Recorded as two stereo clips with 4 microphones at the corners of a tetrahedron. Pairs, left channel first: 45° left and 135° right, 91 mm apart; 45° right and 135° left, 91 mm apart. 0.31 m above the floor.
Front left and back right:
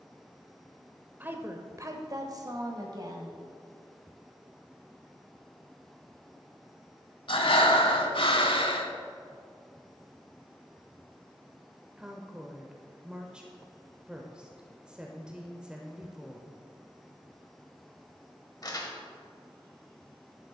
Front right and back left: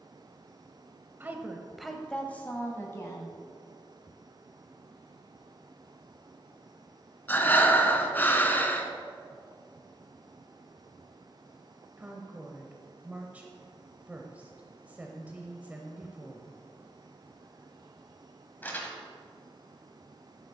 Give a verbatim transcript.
Piper, pipe that song again. Concord, March first, seventeen seventy-four.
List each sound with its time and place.
1.2 s a woman speaking: 175° left, 1.0 m; by 3.4 s 100° right, 1.8 m
7.3 s breathing: 25° left, 0.8 m
12.0 s a woman speaking: 170° left, 1.0 m
18.6 s crumpling: 15° left, 1.5 m